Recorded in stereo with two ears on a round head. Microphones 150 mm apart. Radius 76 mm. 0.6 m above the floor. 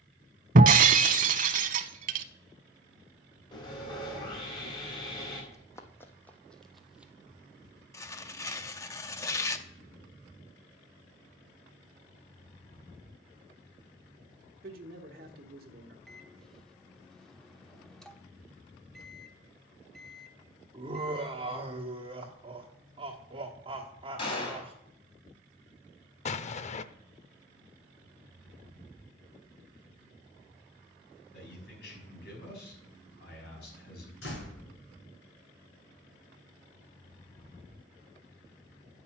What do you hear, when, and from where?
0.6 s breaking glass: 50° right (ahead or behind), 0.7 m
3.5 s sawing: 25° left (ahead or behind), 3 m
5.5 s running footsteps: 20° left (ahead or behind), 1.6 m; by 7.1 s 10° right (ahead or behind), 0.9 m
7.9 s tearing paper: 20° left (ahead or behind), 0.7 m
14.6 s a man speaking: 60° right (ahead or behind), 1.5 m
16.1 s a microwave: 5° left (ahead or behind), 1.0 m
20.7 s laughter: 35° right (ahead or behind), 1.4 m
24.2 s a gunshot: 30° left (ahead or behind), 2.5 m
26.2 s an explosion: 45° left (ahead or behind), 0.6 m
31.3 s a man speaking: 65° left (ahead or behind), 5.5 m
34.2 s a door slam: 70° left (ahead or behind), 5 m